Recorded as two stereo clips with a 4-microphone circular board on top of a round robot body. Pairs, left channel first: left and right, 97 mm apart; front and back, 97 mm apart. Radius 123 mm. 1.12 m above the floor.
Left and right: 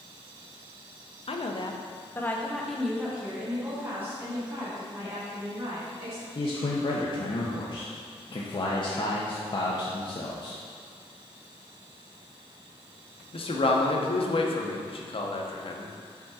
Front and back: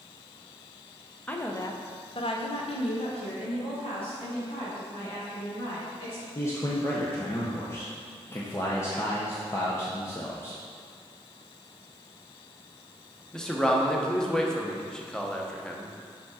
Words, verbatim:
I know that, but I cannot be moved up here in the old house and deprived of my afternoon ride. Ex- These twin brothers on your horse can fly as high as the clouds themselves. Mister Robin Hood, please wait for me, she called after him.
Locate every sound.
1.3 s a woman speaking: 75° left, 0.9 m; by 6.2 s 30° right, 4 m
6.3 s a man speaking: 60° left, 1.0 m
13.3 s a man speaking: 85° left, 1.1 m